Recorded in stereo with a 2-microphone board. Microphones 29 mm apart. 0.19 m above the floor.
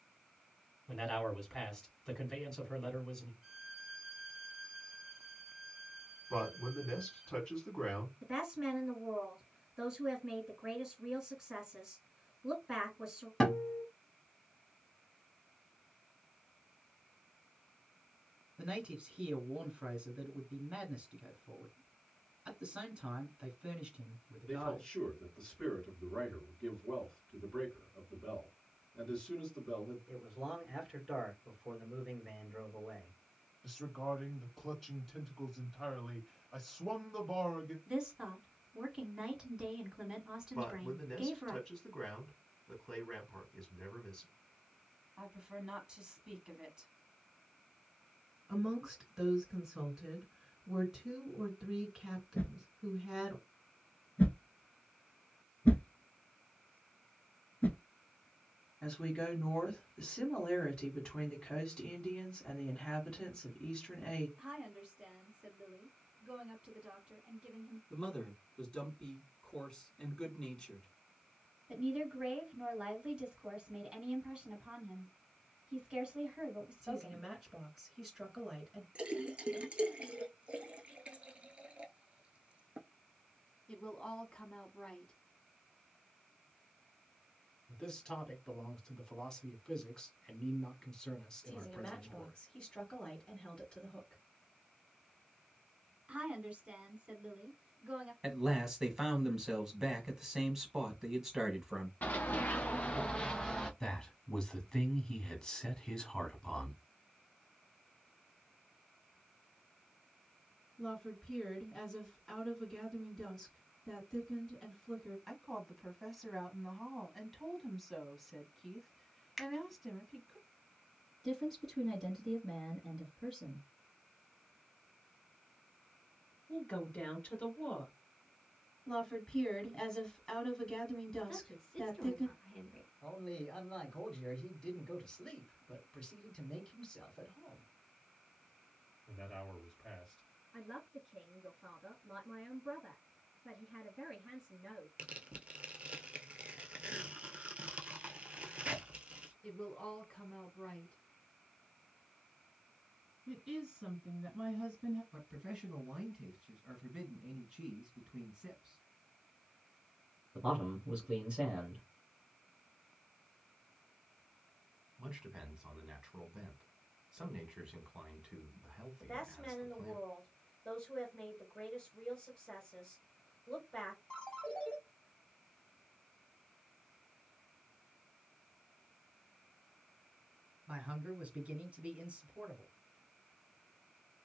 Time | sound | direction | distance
0.9 | a man speaking | 20° left (ahead or behind) | 1.6 m
3.4 | a violin | 5° right (ahead or behind) | 2.5 m
6.3 | a man speaking | 25° left (ahead or behind) | 1.8 m
8.2 | a woman speaking | 20° right (ahead or behind) | 2 m
13.4 | a guitar | 20° left (ahead or behind) | 1.2 m
18.6 | a man speaking | 35° right (ahead or behind) | 1.6 m
24.5 | a man speaking | 25° left (ahead or behind) | 2.5 m
30.1 | a man speaking | 10° right (ahead or behind) | 2 m
33.6 | a man speaking | 10° left (ahead or behind) | 1.9 m
37.9 | a woman speaking | 20° right (ahead or behind) | 1.7 m
40.5 | a man speaking | 15° left (ahead or behind) | 1.0 m
45.2 | a woman speaking | 25° right (ahead or behind) | 1.1 m
48.5 | a woman speaking | 15° right (ahead or behind) | 2.5 m
52.4 | a whoosh | 70° left (ahead or behind) | 0.5 m
58.8 | a woman speaking | 25° left (ahead or behind) | 1.7 m
64.4 | a woman speaking | 30° right (ahead or behind) | 1.4 m
67.9 | a man speaking | 25° left (ahead or behind) | 2 m
71.7 | a woman speaking | 35° right (ahead or behind) | 1.8 m
76.8 | a woman speaking | centre (ahead or behind) | 2 m
79.0 | a splash | 40° right (ahead or behind) | 0.8 m
83.7 | a woman speaking | 30° left (ahead or behind) | 1.3 m
87.7 | a man speaking | 25° left (ahead or behind) | 1.2 m
91.4 | a woman speaking | 25° left (ahead or behind) | 1.8 m
96.1 | a woman speaking | 40° right (ahead or behind) | 1.3 m
98.2 | a man speaking | 15° right (ahead or behind) | 1.1 m
102.0 | running footsteps | 80° left | 0.9 m
103.8 | a man speaking | 25° left (ahead or behind) | 1.2 m
110.8 | a woman speaking | 15° left (ahead or behind) | 2 m
115.3 | a woman speaking | 5° left (ahead or behind) | 1.0 m
119.4 | a finger snap | centre (ahead or behind) | 0.8 m
121.2 | a woman speaking | centre (ahead or behind) | 1.8 m
126.5 | a woman speaking | 40° left (ahead or behind) | 1.5 m
128.9 | a woman speaking | 25° left (ahead or behind) | 1.4 m
131.3 | a woman speaking | 20° left (ahead or behind) | 2.5 m
133.0 | a man speaking | 30° left (ahead or behind) | 1.6 m
139.1 | a man speaking | 5° left (ahead or behind) | 2 m
140.5 | a man speaking | 20° right (ahead or behind) | 2.5 m
145.0 | tearing paper | 55° right (ahead or behind) | 0.5 m
149.4 | a woman speaking | 35° left (ahead or behind) | 2 m
153.3 | a woman speaking | 15° right (ahead or behind) | 2.5 m
155.1 | a man speaking | 20° right (ahead or behind) | 1.4 m
160.3 | a man speaking | 30° right (ahead or behind) | 1.6 m
165.0 | a man speaking | 25° right (ahead or behind) | 1.1 m
169.0 | a woman speaking | 30° left (ahead or behind) | 2.5 m
174.1 | a ringtone | 35° left (ahead or behind) | 2 m
180.7 | a man speaking | 45° right (ahead or behind) | 1.4 m